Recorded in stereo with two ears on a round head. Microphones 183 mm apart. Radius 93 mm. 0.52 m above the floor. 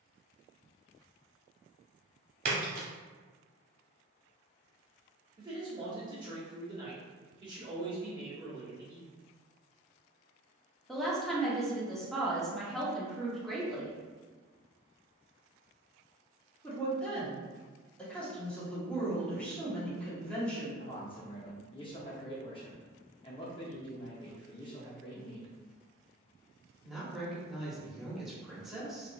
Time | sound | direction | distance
2.5 | a splash | 35° right (ahead or behind) | 0.8 m
5.4 | a man speaking | 20° right (ahead or behind) | 1.0 m
10.9 | a woman speaking | centre (ahead or behind) | 0.7 m
16.6 | a woman speaking | 5° left (ahead or behind) | 0.9 m
20.8 | a man speaking | 25° left (ahead or behind) | 0.7 m
26.8 | a woman speaking | centre (ahead or behind) | 0.8 m